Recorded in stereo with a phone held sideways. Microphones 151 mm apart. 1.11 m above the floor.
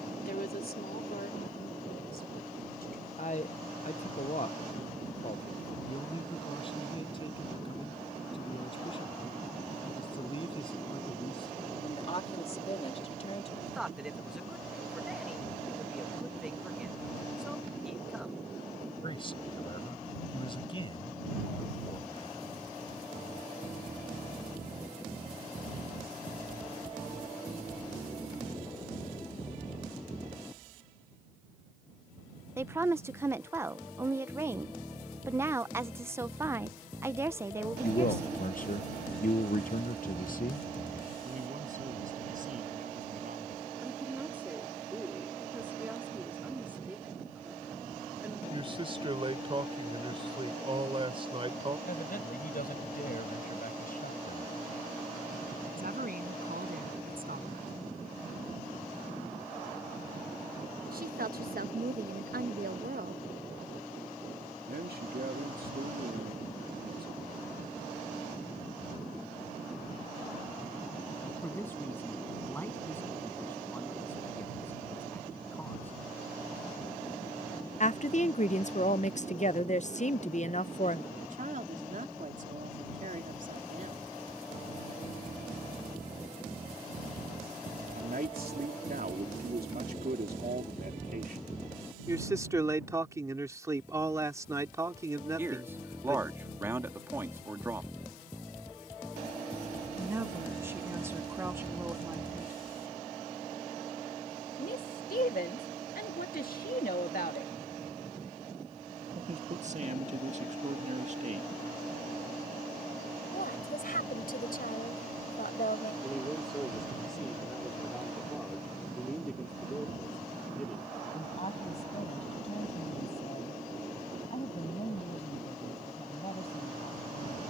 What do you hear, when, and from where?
0.2 s a woman speaking: 70° left (ahead or behind); by 3.8 s 90° left
3.2 s a man speaking: 50° left (ahead or behind)
5.9 s a man speaking: 35° left (ahead or behind)
11.8 s a woman speaking: 40° left (ahead or behind)
13.6 s a man speaking: 5° right (ahead or behind)
19.0 s a man speaking: 35° left (ahead or behind)
32.6 s a woman speaking: 15° right (ahead or behind)
37.8 s a man speaking: 65° left (ahead or behind)
41.2 s a man speaking: 60° right (ahead or behind)
43.8 s a woman speaking: 10° right (ahead or behind)
48.5 s a man speaking: 35° right (ahead or behind)
51.9 s a man speaking: 70° left (ahead or behind)
55.8 s a woman speaking: 70° right (ahead or behind)
60.9 s a woman speaking: 75° right (ahead or behind)
64.7 s a man speaking: 80° right
71.4 s a man speaking: 15° left (ahead or behind)
77.8 s a woman speaking: 50° left (ahead or behind)
81.2 s a woman speaking: 60° right (ahead or behind)
88.0 s a man speaking: 75° right (ahead or behind)
92.1 s a man speaking: 20° right (ahead or behind)
95.4 s a man speaking: 15° right (ahead or behind)
100.0 s a woman speaking: 15° right (ahead or behind)
104.6 s a woman speaking: 70° left (ahead or behind)
109.2 s a man speaking: 50° right (ahead or behind)
113.3 s a woman speaking: 70° left (ahead or behind)
116.0 s a man speaking: centre (ahead or behind)
121.1 s a woman speaking: 45° left (ahead or behind)